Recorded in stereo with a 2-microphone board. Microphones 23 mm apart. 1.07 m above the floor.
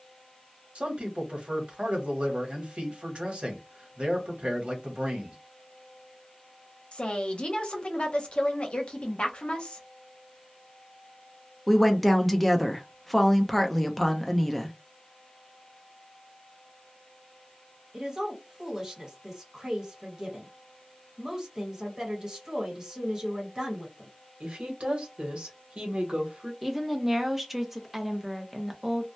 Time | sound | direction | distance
0.8 | a man speaking | 65° right (ahead or behind) | 1.0 m
6.9 | a woman speaking | 55° left (ahead or behind) | 0.7 m
11.7 | a woman speaking | 5° left (ahead or behind) | 0.5 m
17.9 | a woman speaking | 25° right (ahead or behind) | 1.3 m
24.4 | a woman speaking | 55° right (ahead or behind) | 1.1 m
26.6 | a woman speaking | 5° right (ahead or behind) | 0.6 m